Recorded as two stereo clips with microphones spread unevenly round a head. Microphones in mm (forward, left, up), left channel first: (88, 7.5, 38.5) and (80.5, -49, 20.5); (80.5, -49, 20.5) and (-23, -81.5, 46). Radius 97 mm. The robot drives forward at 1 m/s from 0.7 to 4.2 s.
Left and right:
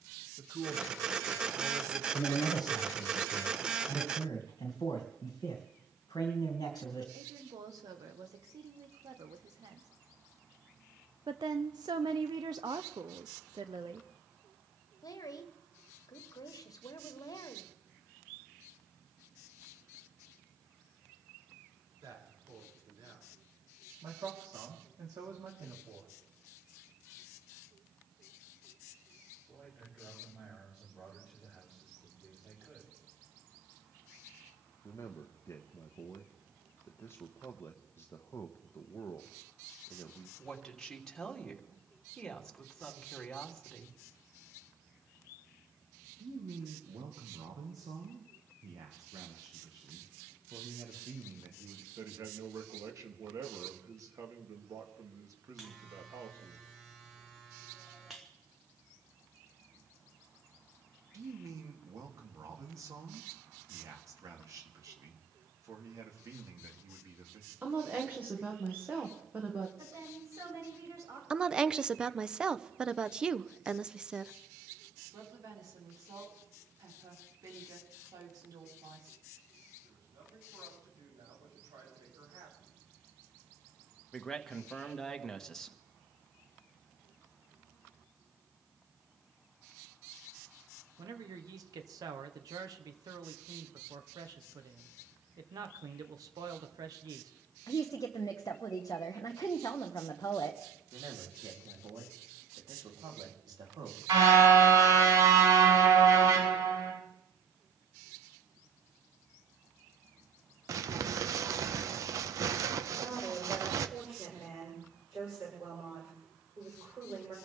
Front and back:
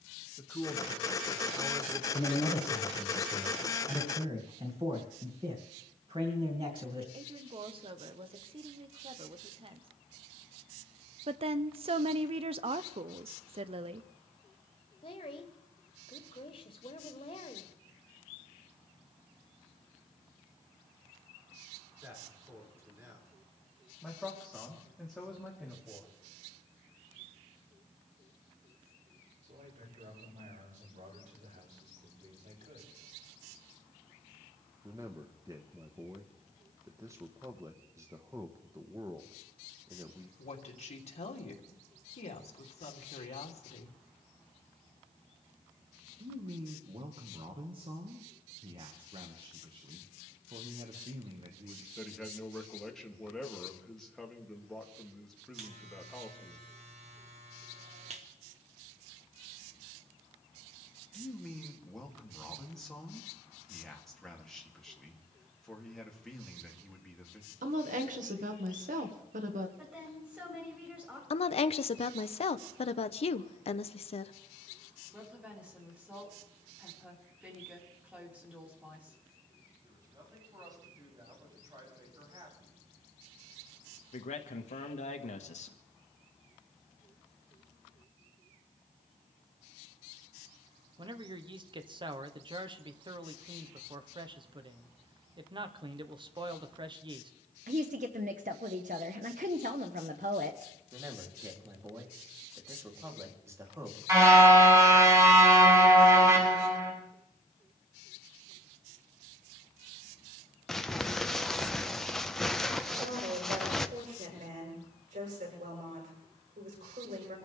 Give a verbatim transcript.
The cool one. And then another side of the story. The third and fourth and fifth, craning their necks over the... Adrian Borosover was exceedingly clever with his hands. But then so many readers are fools, said Lily. Larry? Good gracious, where was Larry? That, of course, is an out. My frock's on, and so is my pinafore. So I picked her up in my arms and brought her to the house as quickly as I could. Remember, Dick, my boy, that this republic is the hope of the world, and that we... What did she tell you? He asked with some curiosity. Do you mean Welcome Robin song? He asked rather sheepishly, for he had a feeling that he would... That he had no recollection whatever of his having been brought from his prison to that household. Do you mean Welcome Robin song? He asked rather sheepishly, for he had a feeling that he would be the victim. I'm not anxious about myself, but about... But then so many readers are... I'm not anxious about myself, but about you, Annesley said. Rub the venison with salt, pepper, vinegar, cloves and allspice. There's nothing for us to do now but to try to make her happy. Regret confirmed diagnosis. Whenever your yeast gets sour, the jar should be thoroughly cleaned before fresh is put in. If not cleaned, it will spoil the fresh yeast. I used to get them mixed up with each other, and I couldn't tell them from the poet. Remember, Dick, my boy, that this republic is the hope. Joseph Wilmot, who was cruelly murdered.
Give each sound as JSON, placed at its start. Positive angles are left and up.
{"t": 0.4, "sound": "a man speaking", "azimuth_deg": -55, "distance_m": 2.0}
{"t": 2.1, "sound": "a man speaking", "azimuth_deg": 75, "distance_m": 1.6}
{"t": 7.1, "sound": "a woman speaking", "azimuth_deg": -125, "distance_m": 1.5}
{"t": 11.3, "sound": "a woman speaking", "azimuth_deg": -155, "distance_m": 0.6}
{"t": 15.0, "sound": "a woman speaking", "azimuth_deg": 80, "distance_m": 1.3}
{"t": 22.0, "sound": "a man speaking", "azimuth_deg": -95, "distance_m": 6.5}
{"t": 24.0, "sound": "a man speaking", "azimuth_deg": -70, "distance_m": 3.5}
{"t": 29.4, "sound": "a man speaking", "azimuth_deg": 180, "distance_m": 8.5}
{"t": 34.8, "sound": "a man speaking", "azimuth_deg": 135, "distance_m": 1.0}
{"t": 40.4, "sound": "a woman speaking", "azimuth_deg": 0, "distance_m": 3.0}
{"t": 46.2, "sound": "a man speaking", "azimuth_deg": -125, "distance_m": 1.9}
{"t": 52.0, "sound": "a man speaking", "azimuth_deg": -70, "distance_m": 3.0}
{"t": 55.6, "sound": "a buzzer", "azimuth_deg": 165, "distance_m": 0.9}
{"t": 61.1, "sound": "a man speaking", "azimuth_deg": -70, "distance_m": 3.0}
{"t": 67.6, "sound": "a woman speaking", "azimuth_deg": -175, "distance_m": 1.7}
{"t": 69.8, "sound": "a woman speaking", "azimuth_deg": -85, "distance_m": 9.5}
{"t": 71.3, "sound": "a woman speaking", "azimuth_deg": -15, "distance_m": 0.8}
{"t": 75.1, "sound": "a woman speaking", "azimuth_deg": -85, "distance_m": 5.0}
{"t": 79.8, "sound": "a man speaking", "azimuth_deg": -110, "distance_m": 9.0}
{"t": 84.1, "sound": "a man speaking", "azimuth_deg": 5, "distance_m": 1.7}
{"t": 91.0, "sound": "a man speaking", "azimuth_deg": -115, "distance_m": 1.3}
{"t": 97.7, "sound": "a woman speaking", "azimuth_deg": 150, "distance_m": 0.8}
{"t": 100.9, "sound": "a man speaking", "azimuth_deg": -100, "distance_m": 3.5}
{"t": 104.1, "sound": "a car horn", "azimuth_deg": -100, "distance_m": 9.5}
{"t": 110.7, "sound": "crumpling", "azimuth_deg": -85, "distance_m": 0.7}
{"t": 112.9, "sound": "a woman speaking", "azimuth_deg": -175, "distance_m": 8.5}